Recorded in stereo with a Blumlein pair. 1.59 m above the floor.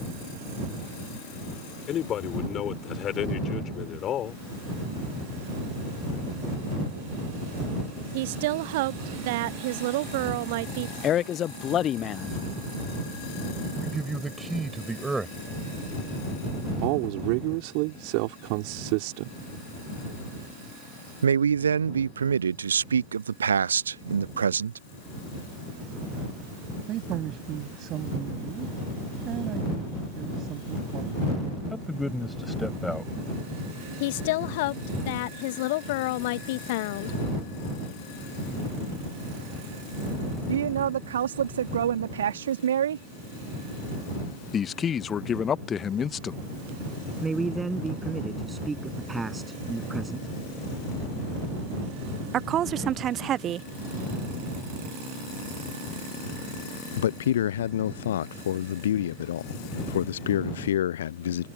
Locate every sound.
1.9 s a man speaking: 30° left
8.1 s a woman speaking: 50° right
11.0 s a man speaking: 30° left
13.8 s a man speaking: 10° right
16.8 s a man speaking: 45° right
21.2 s a man speaking: 70° right
26.9 s a man speaking: 35° right
31.7 s a man speaking: 5° left
34.0 s a woman speaking: 50° left
40.5 s a woman speaking: 65° right
44.5 s a man speaking: 20° left
47.2 s a man speaking: 10° right
52.3 s a woman speaking: 30° right
57.0 s a man speaking: 60° left